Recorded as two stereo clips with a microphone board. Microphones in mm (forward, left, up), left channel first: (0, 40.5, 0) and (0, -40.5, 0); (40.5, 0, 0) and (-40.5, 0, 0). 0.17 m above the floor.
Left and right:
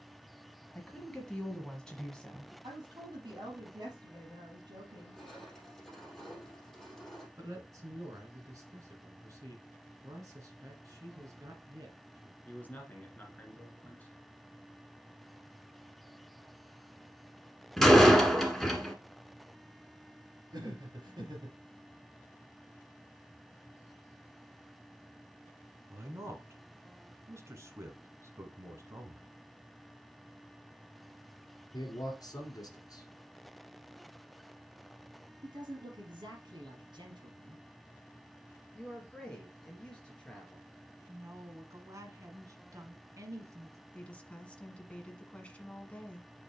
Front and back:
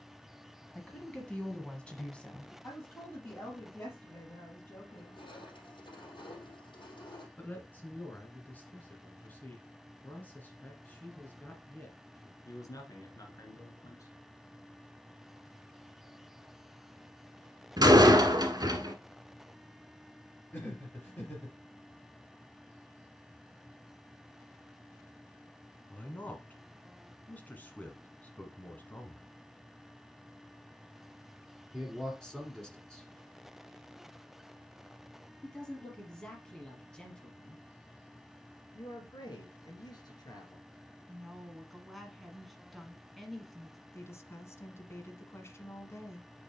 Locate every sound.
0.8 s a woman speaking: 35° left, 1.6 m
2.6 s a woman speaking: 60° right, 3.5 m
4.9 s crushing: 5° left, 3.5 m
7.4 s a man speaking: 60° right, 2.5 m
12.4 s a man speaking: 30° left, 1.9 m
17.8 s a door slam: straight behind, 1.4 m
20.5 s laughter: 65° right, 4 m
25.9 s a man speaking: 60° right, 1.5 m
31.7 s a man speaking: 80° left, 1.8 m
35.4 s a man speaking: 80° right, 3.5 m
38.8 s a man speaking: 15° left, 3 m
41.1 s a woman speaking: 90° right, 1.5 m
43.9 s a woman speaking: 30° left, 1.2 m